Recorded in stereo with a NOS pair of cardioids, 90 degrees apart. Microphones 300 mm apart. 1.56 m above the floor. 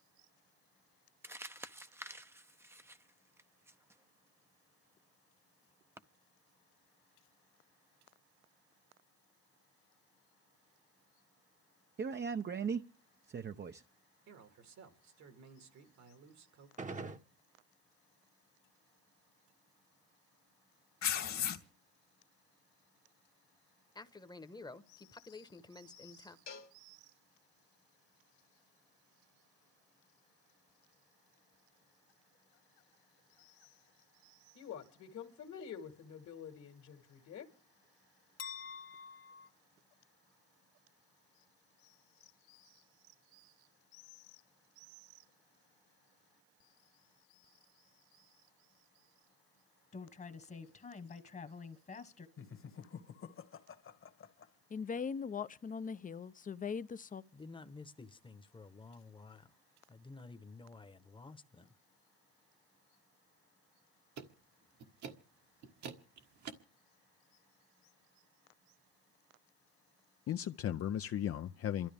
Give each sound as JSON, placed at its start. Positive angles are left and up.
{"t": 1.2, "sound": "crumpling", "azimuth_deg": -10, "distance_m": 0.6}
{"t": 12.0, "sound": "a man speaking", "azimuth_deg": -35, "distance_m": 0.6}
{"t": 14.3, "sound": "a man speaking", "azimuth_deg": -70, "distance_m": 1.9}
{"t": 16.8, "sound": "a gunshot", "azimuth_deg": -25, "distance_m": 1.0}
{"t": 21.0, "sound": "tearing paper", "azimuth_deg": 65, "distance_m": 2.0}
{"t": 23.9, "sound": "a man speaking", "azimuth_deg": 15, "distance_m": 1.0}
{"t": 26.5, "sound": "a cowbell", "azimuth_deg": 60, "distance_m": 2.0}
{"t": 34.5, "sound": "a woman speaking", "azimuth_deg": 65, "distance_m": 2.0}
{"t": 38.4, "sound": "a clink", "azimuth_deg": 60, "distance_m": 1.3}
{"t": 49.9, "sound": "a woman speaking", "azimuth_deg": 30, "distance_m": 1.3}
{"t": 52.4, "sound": "laughter", "azimuth_deg": 45, "distance_m": 1.4}
{"t": 54.7, "sound": "a woman speaking", "azimuth_deg": 25, "distance_m": 0.6}
{"t": 57.3, "sound": "a man speaking", "azimuth_deg": 15, "distance_m": 1.0}
{"t": 64.2, "sound": "ticking", "azimuth_deg": -70, "distance_m": 1.6}
{"t": 70.3, "sound": "a man speaking", "azimuth_deg": 50, "distance_m": 0.5}